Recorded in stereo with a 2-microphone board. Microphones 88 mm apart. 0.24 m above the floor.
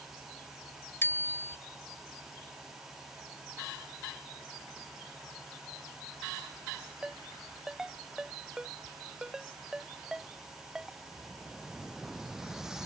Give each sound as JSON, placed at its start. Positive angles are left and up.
{"t": 1.0, "sound": "a bicycle bell", "side_deg": 25}
{"t": 7.0, "sound": "a ringtone", "side_deg": -5}
{"t": 11.0, "sound": "an explosion", "side_deg": -5}